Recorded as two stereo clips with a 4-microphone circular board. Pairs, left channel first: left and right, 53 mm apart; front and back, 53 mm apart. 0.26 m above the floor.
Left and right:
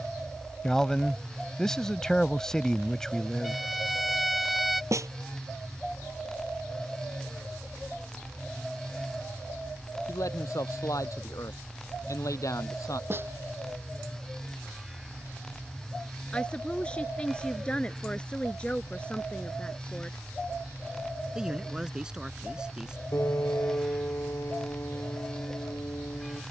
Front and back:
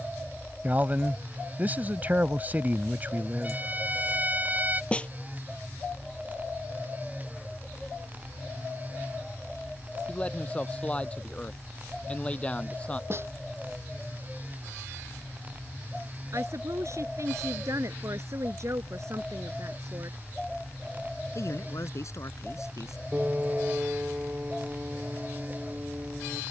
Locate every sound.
0.6 s a man speaking: 160° left
3.4 s a violin: 175° right
4.9 s a snare drum: 70° right
10.1 s a man speaking: 70° left
13.1 s a snare drum: 135° right
16.3 s a woman speaking: 160° left
21.4 s a man speaking: 15° right
23.1 s a piano: 120° left